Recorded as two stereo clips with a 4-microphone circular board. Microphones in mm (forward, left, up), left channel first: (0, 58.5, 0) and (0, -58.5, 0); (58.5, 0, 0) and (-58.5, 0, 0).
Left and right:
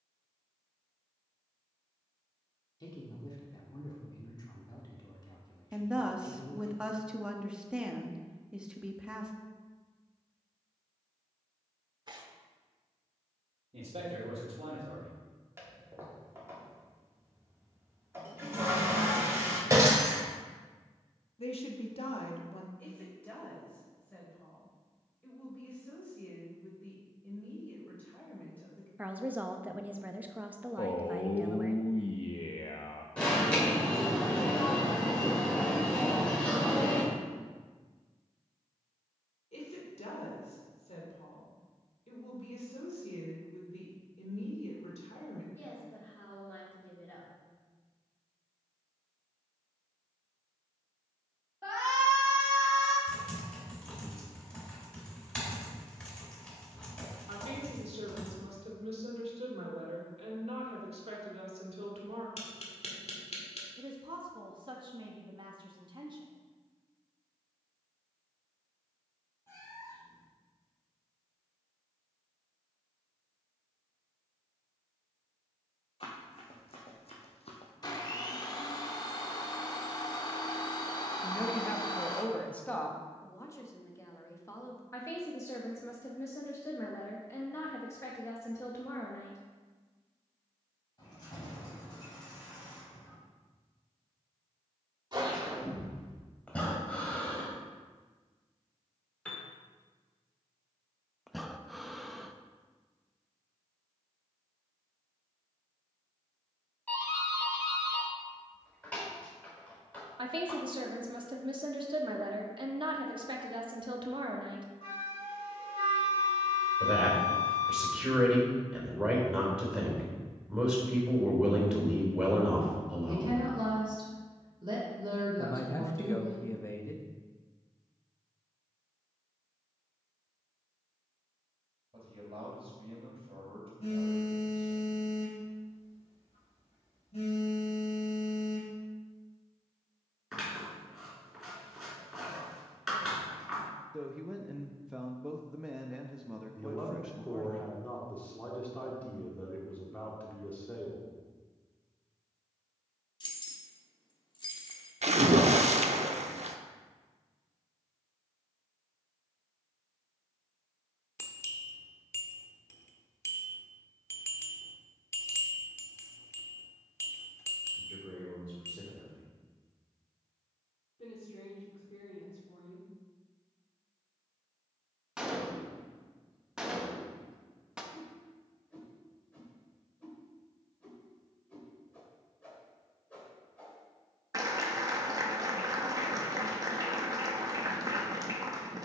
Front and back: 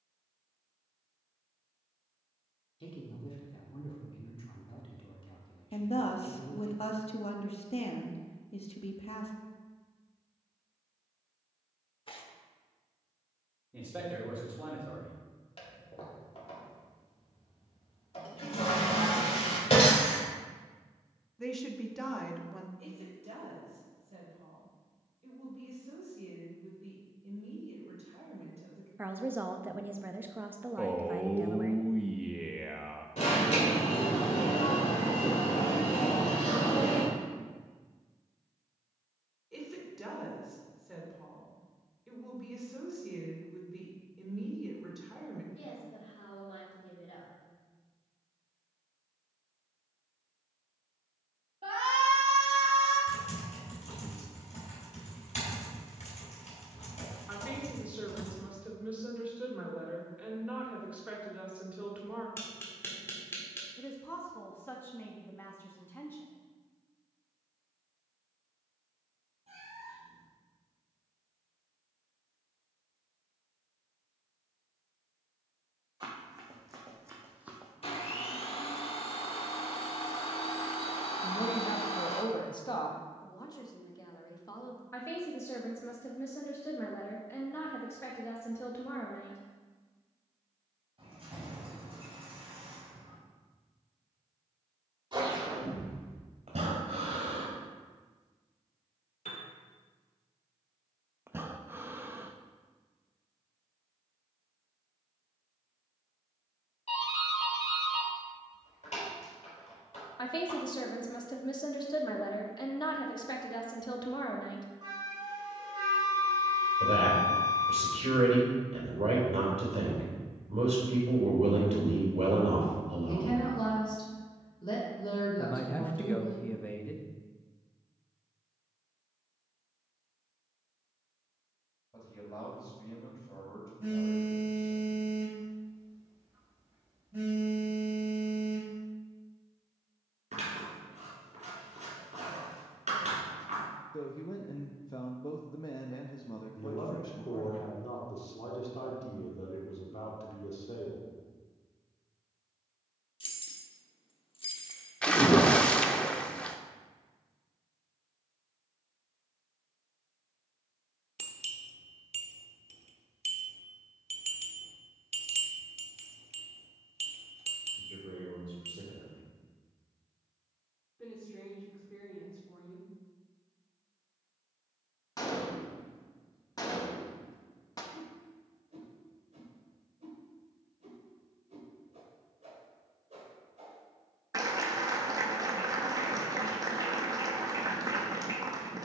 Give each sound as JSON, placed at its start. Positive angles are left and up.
{"t": 2.8, "sound": "a man speaking", "azimuth_deg": 40, "distance_m": 1.5}
{"t": 5.7, "sound": "a woman speaking", "azimuth_deg": -10, "distance_m": 0.9}
{"t": 12.1, "sound": "tearing paper", "azimuth_deg": -40, "distance_m": 0.8}
{"t": 13.7, "sound": "a man speaking", "azimuth_deg": -100, "distance_m": 1.8}
{"t": 15.6, "sound": "a toilet flushing", "azimuth_deg": -25, "distance_m": 2.0}
{"t": 19.7, "sound": "breaking glass", "azimuth_deg": -30, "distance_m": 2.0}
{"t": 21.4, "sound": "a woman speaking", "azimuth_deg": 90, "distance_m": 1.1}
{"t": 22.8, "sound": "a woman speaking", "azimuth_deg": 165, "distance_m": 4.0}
{"t": 29.0, "sound": "a woman speaking", "azimuth_deg": -140, "distance_m": 0.6}
{"t": 30.8, "sound": "a man speaking", "azimuth_deg": 95, "distance_m": 0.5}
{"t": 33.2, "sound": "an alarm", "azimuth_deg": 10, "distance_m": 2.5}
{"t": 39.5, "sound": "a woman speaking", "azimuth_deg": 90, "distance_m": 2.5}
{"t": 45.5, "sound": "a woman speaking", "azimuth_deg": 20, "distance_m": 2.5}
{"t": 51.6, "sound": "a shout", "azimuth_deg": -165, "distance_m": 2.5}
{"t": 53.1, "sound": "typing on a keyboard", "azimuth_deg": 10, "distance_m": 3.5}
{"t": 57.3, "sound": "a woman speaking", "azimuth_deg": -105, "distance_m": 2.0}
{"t": 62.4, "sound": "tapping", "azimuth_deg": 70, "distance_m": 1.8}
{"t": 63.8, "sound": "a woman speaking", "azimuth_deg": -65, "distance_m": 1.2}
{"t": 69.5, "sound": "a cat meowing", "azimuth_deg": 160, "distance_m": 2.5}
{"t": 76.0, "sound": "running footsteps", "azimuth_deg": 125, "distance_m": 3.5}
{"t": 77.8, "sound": "a blender", "azimuth_deg": 35, "distance_m": 1.1}
{"t": 81.2, "sound": "a woman speaking", "azimuth_deg": 20, "distance_m": 1.0}
{"t": 83.2, "sound": "a woman speaking", "azimuth_deg": 40, "distance_m": 1.2}
{"t": 84.9, "sound": "a woman speaking", "azimuth_deg": 50, "distance_m": 1.0}
{"t": 91.0, "sound": "keys jangling", "azimuth_deg": 140, "distance_m": 4.0}
{"t": 95.1, "sound": "a whoosh", "azimuth_deg": -140, "distance_m": 2.5}
{"t": 96.5, "sound": "breathing", "azimuth_deg": 170, "distance_m": 1.9}
{"t": 99.2, "sound": "a piano", "azimuth_deg": 10, "distance_m": 1.8}
{"t": 101.3, "sound": "breathing", "azimuth_deg": 180, "distance_m": 0.5}
{"t": 106.9, "sound": "a doorbell", "azimuth_deg": 15, "distance_m": 4.0}
{"t": 110.2, "sound": "a woman speaking", "azimuth_deg": -50, "distance_m": 1.1}
{"t": 114.8, "sound": "a flute", "azimuth_deg": 125, "distance_m": 4.0}
{"t": 116.8, "sound": "a man speaking", "azimuth_deg": -175, "distance_m": 3.5}
{"t": 123.1, "sound": "a woman speaking", "azimuth_deg": -45, "distance_m": 2.5}
{"t": 125.4, "sound": "a man speaking", "azimuth_deg": 60, "distance_m": 0.7}
{"t": 131.9, "sound": "a man speaking", "azimuth_deg": -60, "distance_m": 3.5}
{"t": 133.8, "sound": "a phone buzzing", "azimuth_deg": 110, "distance_m": 4.0}
{"t": 140.3, "sound": "scissors", "azimuth_deg": 180, "distance_m": 3.5}
{"t": 143.9, "sound": "a man speaking", "azimuth_deg": -10, "distance_m": 0.6}
{"t": 146.6, "sound": "a man speaking", "azimuth_deg": 15, "distance_m": 1.8}
{"t": 153.2, "sound": "keys jangling", "azimuth_deg": 40, "distance_m": 1.0}
{"t": 155.0, "sound": "a splash", "azimuth_deg": -80, "distance_m": 0.7}
{"t": 161.2, "sound": "a bell", "azimuth_deg": 155, "distance_m": 0.7}
{"t": 167.8, "sound": "a man speaking", "azimuth_deg": -160, "distance_m": 1.9}
{"t": 171.0, "sound": "a woman speaking", "azimuth_deg": 80, "distance_m": 2.5}
{"t": 175.2, "sound": "a gunshot", "azimuth_deg": -15, "distance_m": 1.1}
{"t": 177.9, "sound": "a whoosh", "azimuth_deg": 165, "distance_m": 3.0}
{"t": 184.3, "sound": "a clap", "azimuth_deg": -135, "distance_m": 1.0}